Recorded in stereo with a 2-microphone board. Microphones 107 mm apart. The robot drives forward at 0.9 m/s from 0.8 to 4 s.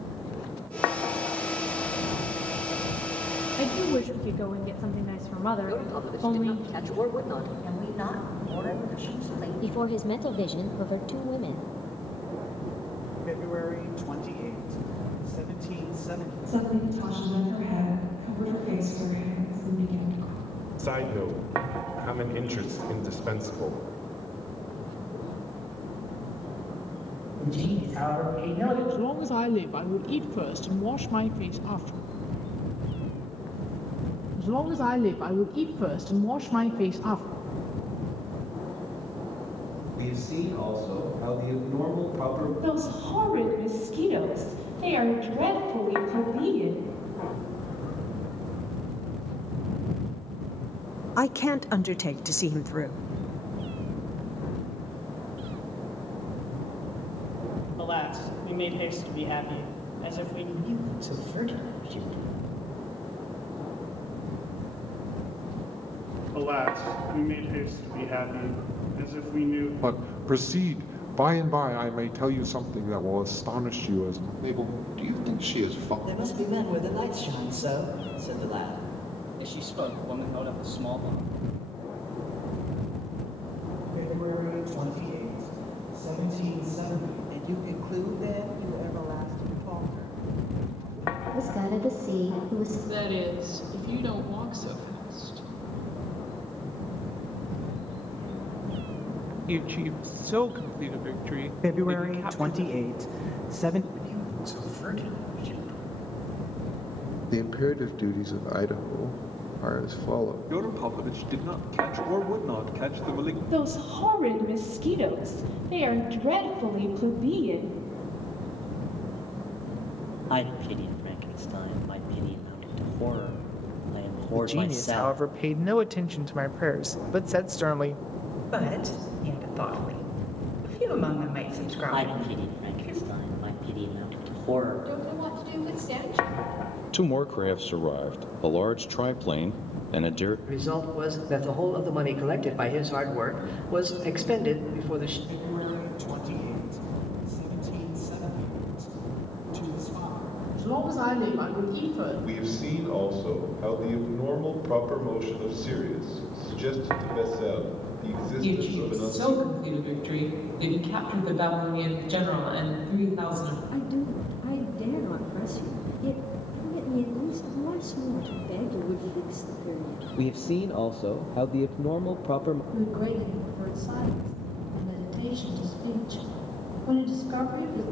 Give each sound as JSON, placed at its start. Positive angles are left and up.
{"t": 3.6, "sound": "a woman speaking", "side_deg": 25, "distance_m": 1.6}
{"t": 5.7, "sound": "a man speaking", "side_deg": 20, "distance_m": 4.5}
{"t": 7.6, "sound": "a woman speaking", "side_deg": 10, "distance_m": 5.5}
{"t": 9.6, "sound": "a woman speaking", "side_deg": 55, "distance_m": 1.1}
{"t": 13.3, "sound": "a man speaking", "side_deg": 15, "distance_m": 1.7}
{"t": 16.5, "sound": "a woman speaking", "side_deg": -85, "distance_m": 8.5}
{"t": 20.8, "sound": "a man speaking", "side_deg": -25, "distance_m": 5.5}
{"t": 27.4, "sound": "a man speaking", "side_deg": -5, "distance_m": 8.5}
{"t": 28.9, "sound": "a woman speaking", "side_deg": 75, "distance_m": 1.0}
{"t": 34.4, "sound": "a woman speaking", "side_deg": -5, "distance_m": 1.0}
{"t": 40.0, "sound": "a man speaking", "side_deg": -25, "distance_m": 9.0}
{"t": 42.6, "sound": "a woman speaking", "side_deg": -90, "distance_m": 7.5}
{"t": 51.2, "sound": "a woman speaking", "side_deg": 25, "distance_m": 0.5}
{"t": 57.8, "sound": "a man speaking", "side_deg": 55, "distance_m": 2.5}
{"t": 60.5, "sound": "a man speaking", "side_deg": -75, "distance_m": 4.0}
{"t": 66.3, "sound": "a man speaking", "side_deg": -20, "distance_m": 4.0}
{"t": 69.8, "sound": "a man speaking", "side_deg": -25, "distance_m": 1.0}
{"t": 74.4, "sound": "a man speaking", "side_deg": -75, "distance_m": 2.5}
{"t": 76.1, "sound": "a man speaking", "side_deg": -65, "distance_m": 5.5}
{"t": 79.4, "sound": "a man speaking", "side_deg": -55, "distance_m": 2.5}
{"t": 84.0, "sound": "a man speaking", "side_deg": -70, "distance_m": 5.5}
{"t": 87.3, "sound": "a woman speaking", "side_deg": -30, "distance_m": 4.0}
{"t": 91.3, "sound": "a woman speaking", "side_deg": -30, "distance_m": 2.5}
{"t": 92.9, "sound": "a woman speaking", "side_deg": -50, "distance_m": 3.5}
{"t": 99.5, "sound": "a woman speaking", "side_deg": -15, "distance_m": 0.8}
{"t": 101.6, "sound": "a man speaking", "side_deg": -5, "distance_m": 0.9}
{"t": 103.9, "sound": "a man speaking", "side_deg": 0, "distance_m": 5.5}
{"t": 107.3, "sound": "a man speaking", "side_deg": 40, "distance_m": 1.2}
{"t": 110.5, "sound": "a man speaking", "side_deg": -30, "distance_m": 1.9}
{"t": 113.5, "sound": "a woman speaking", "side_deg": -80, "distance_m": 2.5}
{"t": 120.3, "sound": "a man speaking", "side_deg": 70, "distance_m": 1.6}
{"t": 124.3, "sound": "a man speaking", "side_deg": -5, "distance_m": 0.5}
{"t": 128.5, "sound": "a woman speaking", "side_deg": 5, "distance_m": 5.5}
{"t": 131.9, "sound": "a man speaking", "side_deg": -70, "distance_m": 3.5}
{"t": 134.8, "sound": "a woman speaking", "side_deg": -55, "distance_m": 5.0}
{"t": 136.9, "sound": "a man speaking", "side_deg": 70, "distance_m": 0.7}
{"t": 140.5, "sound": "a man speaking", "side_deg": -15, "distance_m": 3.0}
{"t": 145.3, "sound": "a man speaking", "side_deg": -65, "distance_m": 9.0}
{"t": 150.5, "sound": "a woman speaking", "side_deg": -35, "distance_m": 6.5}
{"t": 152.2, "sound": "a man speaking", "side_deg": -10, "distance_m": 4.5}
{"t": 158.4, "sound": "a woman speaking", "side_deg": -55, "distance_m": 8.0}
{"t": 163.7, "sound": "a woman speaking", "side_deg": 50, "distance_m": 2.0}
{"t": 170.2, "sound": "a man speaking", "side_deg": 60, "distance_m": 0.6}
{"t": 172.7, "sound": "a woman speaking", "side_deg": -40, "distance_m": 7.5}